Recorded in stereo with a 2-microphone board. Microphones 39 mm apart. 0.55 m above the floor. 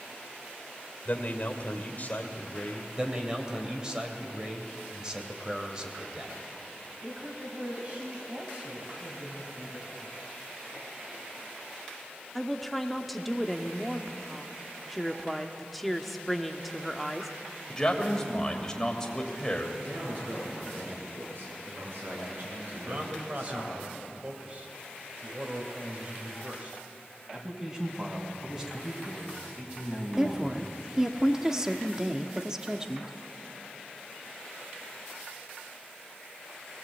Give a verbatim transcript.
Then they knelt on each side of the grave. Then they knelt on each side of the grave and said the prayers of the dead. I will try not to do it anymore, Papa, she replied, the tears springing to her eyes. The Japanese mind is not split hair. Focus. The order of things is reversed. Application filed August twenty-fifth, eighteen ninety-one. Therefore, he appointed a certain day for this judgment.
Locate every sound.
1.1 s a man speaking: 45° left (ahead or behind), 2.5 m
3.0 s a man speaking: 20° right (ahead or behind), 2.5 m
7.0 s a woman speaking: 40° right (ahead or behind), 3.5 m
12.3 s a woman speaking: centre (ahead or behind), 1.1 m
17.7 s a man speaking: 15° left (ahead or behind), 2.5 m
19.8 s a man speaking: 55° right (ahead or behind), 7.5 m
22.8 s a man speaking: 35° right (ahead or behind), 3 m
27.3 s a man speaking: 20° right (ahead or behind), 4 m
30.2 s a woman speaking: 15° right (ahead or behind), 1.0 m